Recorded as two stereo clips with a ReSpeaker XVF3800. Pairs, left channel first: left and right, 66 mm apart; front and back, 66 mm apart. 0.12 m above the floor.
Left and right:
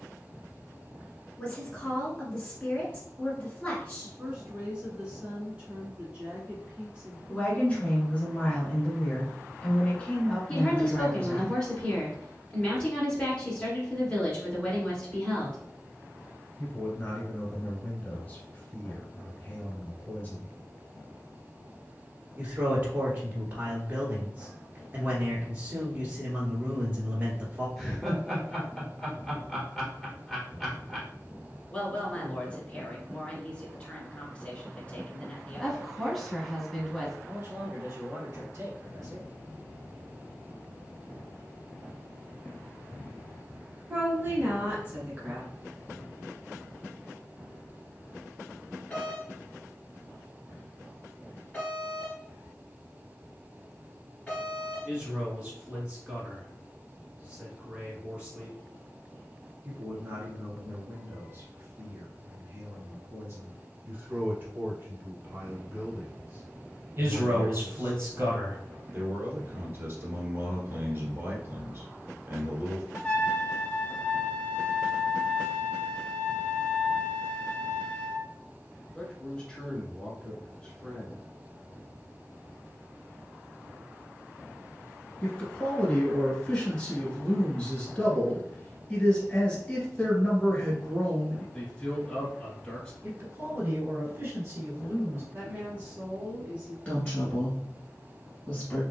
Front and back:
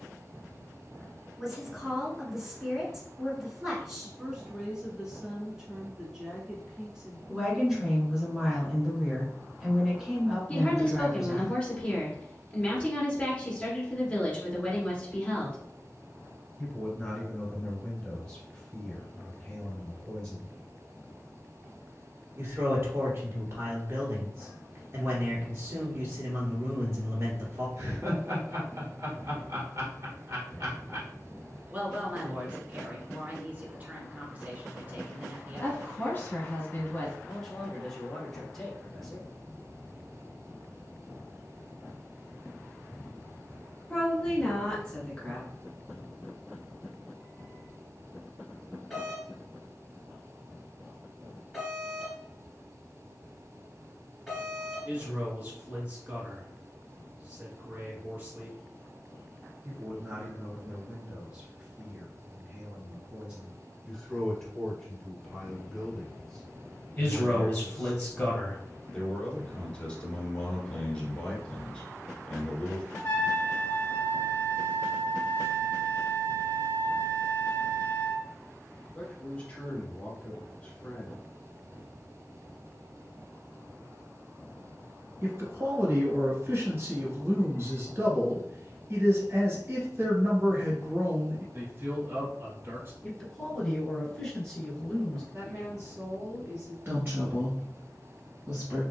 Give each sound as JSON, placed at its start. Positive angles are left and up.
{"t": 1.4, "sound": "a woman speaking", "azimuth_deg": 100, "distance_m": 1.1}
{"t": 4.0, "sound": "a woman speaking", "azimuth_deg": -115, "distance_m": 1.6}
{"t": 7.3, "sound": "a woman speaking", "azimuth_deg": 110, "distance_m": 1.4}
{"t": 10.5, "sound": "a woman speaking", "azimuth_deg": 40, "distance_m": 1.1}
{"t": 16.6, "sound": "a man speaking", "azimuth_deg": 65, "distance_m": 1.5}
{"t": 22.4, "sound": "a man speaking", "azimuth_deg": -150, "distance_m": 1.9}
{"t": 27.8, "sound": "laughter", "azimuth_deg": 180, "distance_m": 1.8}
{"t": 31.7, "sound": "a woman speaking", "azimuth_deg": 145, "distance_m": 1.1}
{"t": 35.6, "sound": "a woman speaking", "azimuth_deg": 5, "distance_m": 1.3}
{"t": 37.3, "sound": "a man speaking", "azimuth_deg": -75, "distance_m": 1.3}
{"t": 43.9, "sound": "a woman speaking", "azimuth_deg": -60, "distance_m": 1.6}
{"t": 48.9, "sound": "a doorbell", "azimuth_deg": 95, "distance_m": 1.8}
{"t": 54.9, "sound": "a man speaking", "azimuth_deg": -140, "distance_m": 1.7}
{"t": 59.6, "sound": "a man speaking", "azimuth_deg": -115, "distance_m": 1.3}
{"t": 63.9, "sound": "a man speaking", "azimuth_deg": -80, "distance_m": 1.7}
{"t": 67.0, "sound": "a man speaking", "azimuth_deg": -65, "distance_m": 1.5}
{"t": 68.9, "sound": "a man speaking", "azimuth_deg": -65, "distance_m": 1.4}
{"t": 72.9, "sound": "a trumpet", "azimuth_deg": 40, "distance_m": 0.9}
{"t": 78.9, "sound": "a man speaking", "azimuth_deg": 30, "distance_m": 1.1}
{"t": 85.2, "sound": "a man speaking", "azimuth_deg": 160, "distance_m": 1.5}
{"t": 91.5, "sound": "a man speaking", "azimuth_deg": 160, "distance_m": 1.6}
{"t": 93.0, "sound": "a man speaking", "azimuth_deg": -75, "distance_m": 1.7}
{"t": 95.3, "sound": "a woman speaking", "azimuth_deg": -145, "distance_m": 1.9}
{"t": 96.8, "sound": "a woman speaking", "azimuth_deg": 160, "distance_m": 1.9}